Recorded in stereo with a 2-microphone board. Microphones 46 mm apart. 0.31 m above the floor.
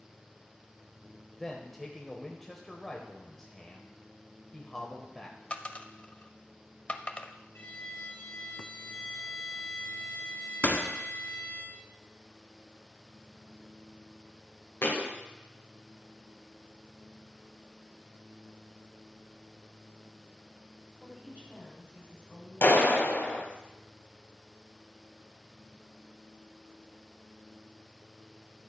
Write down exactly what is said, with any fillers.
Then, taking a Winchester rifle in his hand, he hobbled back.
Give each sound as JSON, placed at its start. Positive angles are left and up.
{"t": 1.4, "sound": "a man speaking", "side_deg": 5, "distance_m": 0.9}
{"t": 5.5, "sound": "a dropped coin", "side_deg": 30, "distance_m": 0.5}
{"t": 7.5, "sound": "a violin", "side_deg": 60, "distance_m": 3.0}
{"t": 10.6, "sound": "a door slam", "side_deg": 40, "distance_m": 1.8}
{"t": 14.8, "sound": "a thud", "side_deg": 40, "distance_m": 2.0}
{"t": 21.0, "sound": "a woman speaking", "side_deg": -30, "distance_m": 4.0}
{"t": 22.6, "sound": "a clap", "side_deg": 55, "distance_m": 1.2}